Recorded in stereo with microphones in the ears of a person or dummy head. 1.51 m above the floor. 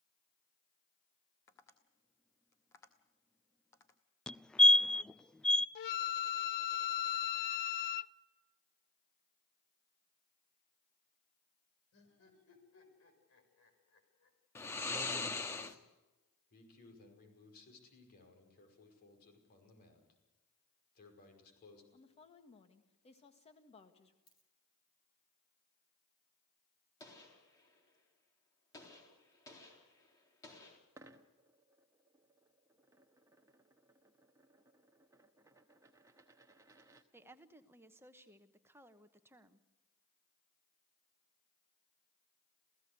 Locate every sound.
1.5 s tapping: 15° left (ahead or behind), 0.9 m
4.3 s a fire alarm: centre (ahead or behind), 0.5 m
5.8 s a flute: 55° left (ahead or behind), 0.6 m
11.9 s laughter: 80° left, 5.5 m
14.6 s snoring: 15° left (ahead or behind), 1.2 m
16.5 s a man speaking: 50° left (ahead or behind), 5.5 m
21.9 s a woman speaking: 30° left (ahead or behind), 1.9 m
24.3 s a dropped coin: 20° left (ahead or behind), 1.3 m
27.0 s a gunshot: 20° left (ahead or behind), 4 m
31.0 s a dropped coin: 10° right (ahead or behind), 1.0 m
37.1 s a woman speaking: 10° right (ahead or behind), 1.0 m